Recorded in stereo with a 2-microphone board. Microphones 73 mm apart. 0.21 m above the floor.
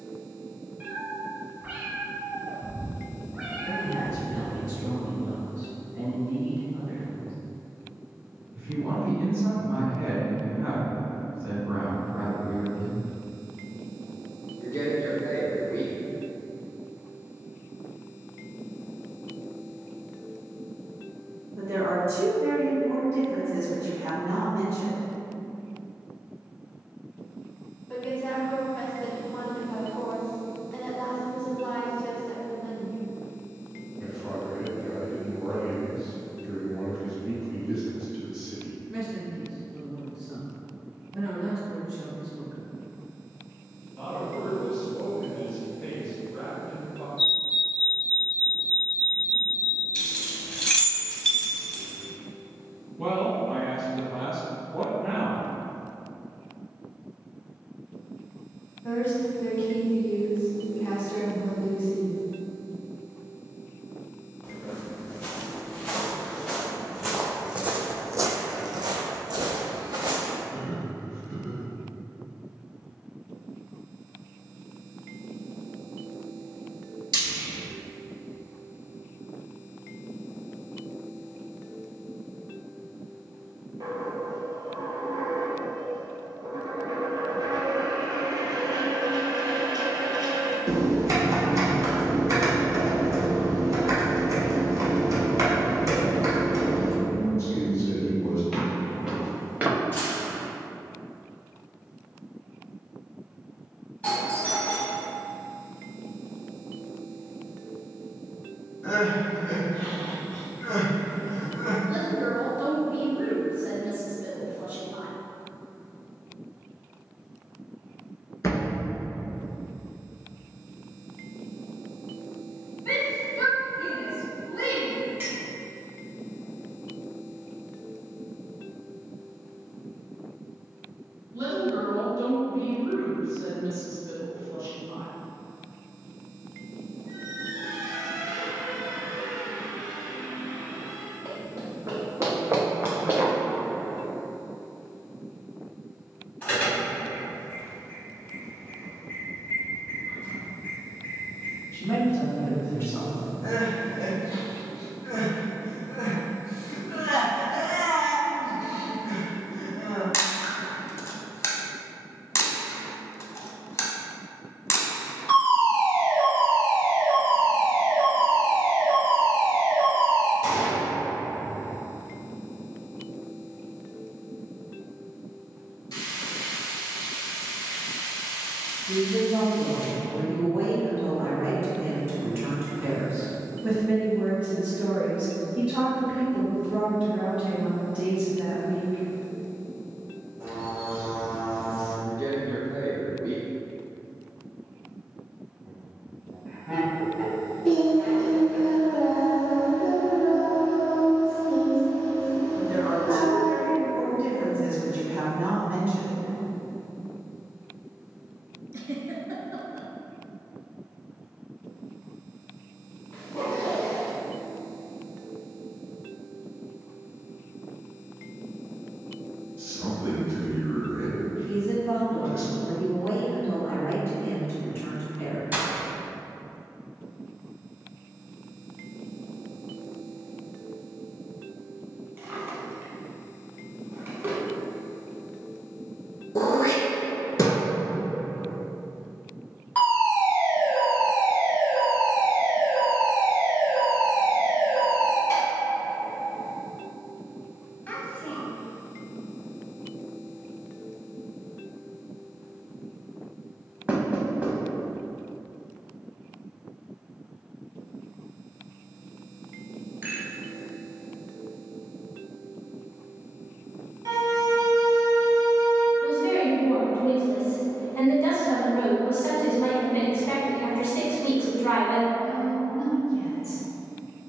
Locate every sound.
0.8 s a cat meowing: 20° right (ahead or behind), 1.2 m; by 4.6 s centre (ahead or behind), 1.2 m
3.6 s a man speaking: 50° right (ahead or behind), 2.0 m
8.5 s a man speaking: 30° right (ahead or behind), 1.8 m
14.6 s a man speaking: 45° left (ahead or behind), 1.4 m
21.6 s a woman speaking: 45° right (ahead or behind), 1.4 m
27.9 s a woman speaking: 15° left (ahead or behind), 1.3 m
34.0 s a man speaking: 10° right (ahead or behind), 1.6 m
38.9 s a man speaking: 5° right (ahead or behind), 1.7 m
43.9 s a man speaking: 15° left (ahead or behind), 1.6 m
47.2 s a fire alarm: 15° left (ahead or behind), 1.9 m
50.0 s keys jangling: 10° left (ahead or behind), 0.7 m
53.0 s a man speaking: 5° right (ahead or behind), 1.3 m
58.8 s a woman speaking: 30° left (ahead or behind), 1.2 m
64.4 s footsteps: 25° left (ahead or behind), 2.0 m; by 70.4 s 60° right (ahead or behind), 1.2 m
70.5 s laughter: 40° right (ahead or behind), 1.8 m
77.1 s frying: 80° right, 1.2 m
83.8 s a dropped coin: 70° right (ahead or behind), 0.8 m
90.7 s typing on a keyboard: 55° right (ahead or behind), 0.9 m
97.2 s a man speaking: 40° left (ahead or behind), 1.9 m
98.5 s footsteps: 5° left (ahead or behind), 1.4 m; by 99.8 s 30° right (ahead or behind), 1.2 m
99.9 s a dropped coin: 25° left (ahead or behind), 1.4 m
104.0 s a doorbell: 20° left (ahead or behind), 1.4 m
108.8 s crying: 20° left (ahead or behind), 1.7 m
111.8 s a woman speaking: 25° right (ahead or behind), 1.3 m
118.4 s a thud: 45° left (ahead or behind), 1.1 m
122.8 s a shout: 35° left (ahead or behind), 1.8 m
125.2 s a clink: 30° right (ahead or behind), 1.0 m
131.3 s a woman speaking: 50° right (ahead or behind), 1.8 m
137.1 s a squeak: 50° right (ahead or behind), 1.4 m
141.2 s running footsteps: 50° right (ahead or behind), 1.9 m; by 143.4 s 25° right (ahead or behind), 0.9 m
146.4 s an alarm: 20° left (ahead or behind), 1.9 m
151.7 s a man speaking: 35° left (ahead or behind), 1.5 m
153.4 s crying: 55° left (ahead or behind), 1.4 m
160.1 s a camera shutter: 40° left (ahead or behind), 0.5 m
165.3 s a fire alarm: 20° left (ahead or behind), 2.0 m
170.4 s a gunshot: 45° right (ahead or behind), 0.9 m
175.9 s frying: 75° left (ahead or behind), 1.0 m
178.9 s a woman speaking: 35° right (ahead or behind), 1.2 m
183.6 s a woman speaking: 20° right (ahead or behind), 1.8 m
190.4 s a bird: 35° right (ahead or behind), 1.7 m
192.0 s a man speaking: 45° right (ahead or behind), 1.6 m
195.7 s laughter: 10° right (ahead or behind), 1.0 m
197.7 s singing: 10° left (ahead or behind), 1.7 m
202.6 s a woman speaking: 25° right (ahead or behind), 1.2 m
208.7 s a giggle: 40° right (ahead or behind), 0.6 m
213.1 s a zipper: 25° left (ahead or behind), 2.0 m
219.6 s a man speaking: 30° right (ahead or behind), 1.6 m
221.4 s a woman speaking: 35° left (ahead or behind), 1.7 m
225.5 s breaking glass: 25° right (ahead or behind), 0.7 m
232.2 s a drawer: 35° right (ahead or behind), 0.8 m
236.3 s throat clearing: 55° left (ahead or behind), 0.7 m
239.8 s a fire alarm: 25° left (ahead or behind), 2.0 m
245.3 s dishes clattering: 50° left (ahead or behind), 1.0 m
247.9 s a child speaking: 25° left (ahead or behind), 0.6 m
253.9 s knocking: 25° right (ahead or behind), 0.7 m
260.0 s a rattle: 30° right (ahead or behind), 0.5 m
264.1 s a violin: 60° right (ahead or behind), 0.7 m
266.0 s a woman speaking: 35° left (ahead or behind), 1.4 m
272.2 s a woman speaking: 45° left (ahead or behind), 1.8 m